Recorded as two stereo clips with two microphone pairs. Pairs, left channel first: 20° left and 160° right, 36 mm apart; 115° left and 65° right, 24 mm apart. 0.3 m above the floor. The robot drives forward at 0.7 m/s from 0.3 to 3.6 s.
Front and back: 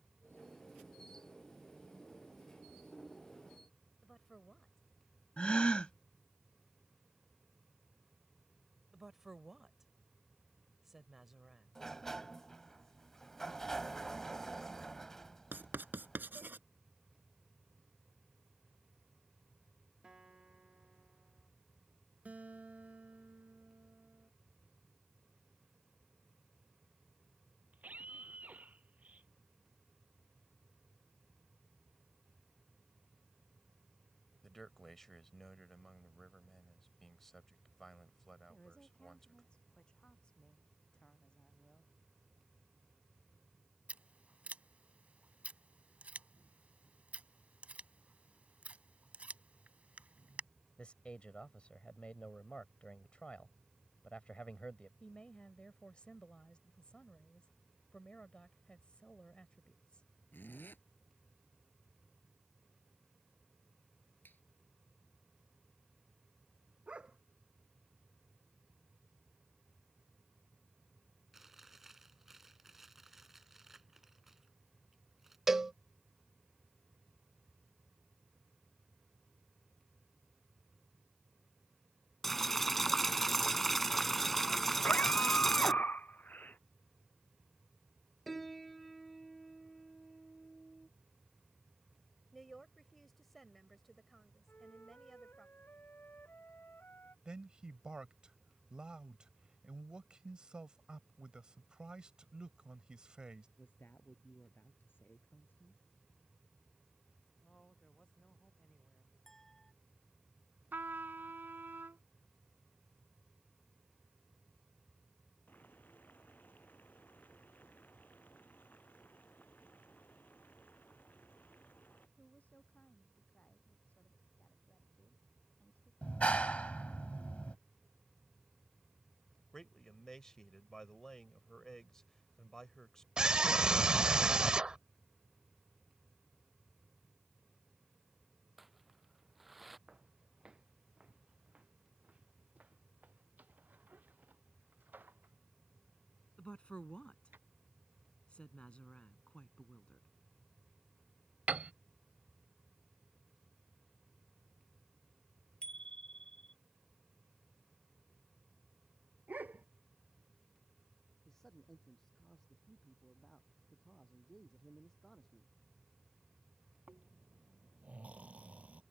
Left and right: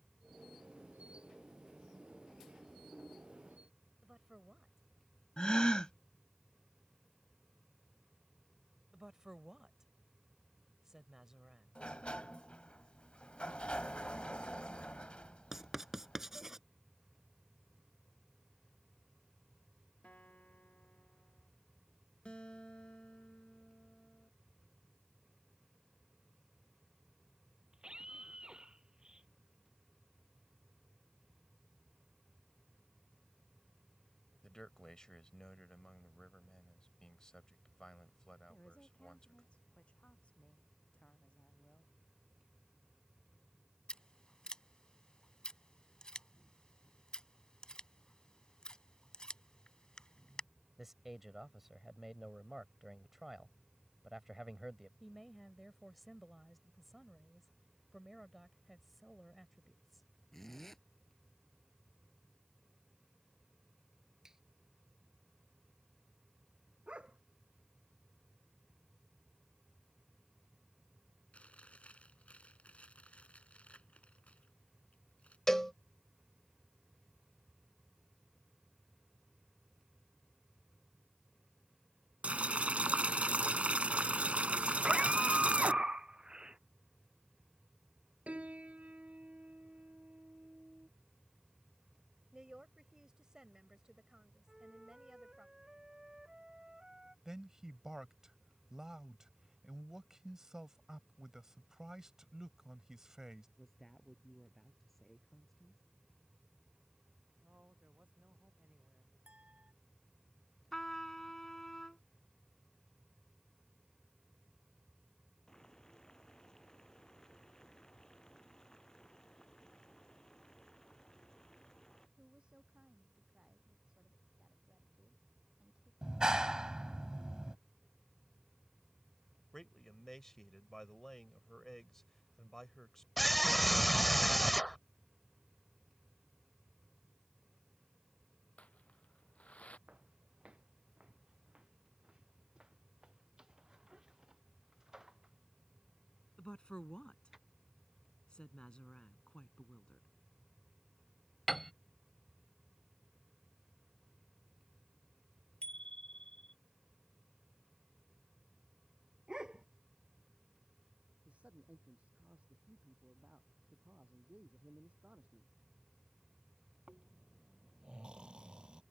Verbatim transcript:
But for what? But for what? Said Mazaran. The Dirt Glacier is noted among the rivermen as being subject to violent flood outbursts once or twice. Which helps me. Time is not real. This aged officer had made no remark during the trial, but after having heard the... He may have therefore symbolized the sun rays, for Merodach had solar attributes. New York refused to send members to the Congress, and in many other provinces. Then he barked loud and woke himself up with a surprised look on his face. Was that what you were about to say, Constance? No, there was no hope anywhere. Who was so kind, he cried with sort of ecstatic gratitude, and greatly emaciated by the laying of her eggs and by her experience. But for what? Said Mazaran, quite bewildered. His sudden entrance caused a few people about to pause and gaze at him in astonishment.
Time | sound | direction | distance
4.0 | a woman speaking | 45° right | ?
5.4 | a gasp | 75° left | ?
8.9 | a woman speaking | 100° right | ?
11.8 | a sliding door | 100° left | ?
15.5 | writing | 140° right | ?
20.0 | a guitar | 130° left | ?
22.2 | a guitar | 155° left | ?
27.7 | a scream | 120° right | ?
34.4 | a man speaking | 95° left | ?
38.5 | a woman speaking | 85° left | ?
43.9 | scissors | 160° left | ?
50.8 | a man speaking | 5° left | ?
55.0 | a woman speaking | 30° left | ?
60.3 | a zipper | 35° left | ?
64.2 | a finger snap | straight ahead | ?
66.9 | a dog barking | 100° right | ?
71.3 | chewing | 120° left | ?
75.5 | a cowbell | 155° left | ?
82.2 | boiling | 70° right | ?
84.7 | a scream | 15° right | ?
88.3 | a piano | 70° right | ?
92.3 | a woman speaking | 65° right | ?
94.5 | a flute | straight ahead | ?
97.2 | a man speaking | 120° right | ?
103.6 | a woman speaking | 30° left | ?
107.4 | a man speaking | 50° right | ?
109.3 | a clink | 60° right | ?
110.7 | a trumpet | 175° right | ?
115.5 | boiling | 50° left | ?
122.2 | a woman speaking | 25° right | ?
126.0 | a clap | 20° right | ?
129.5 | a man speaking | 75° left | ?
133.2 | a scream | 165° right | ?
138.6 | crumpling | 115° left | ?
139.9 | footsteps | 90° right | ?
146.4 | a woman speaking | 75° left | ?
151.5 | a piano | 165° right | ?
155.6 | a bicycle bell | 80° left | ?
159.3 | a dog barking | 125° right | ?
161.2 | a man speaking | 60° right | ?
166.9 | snoring | 115° right | ?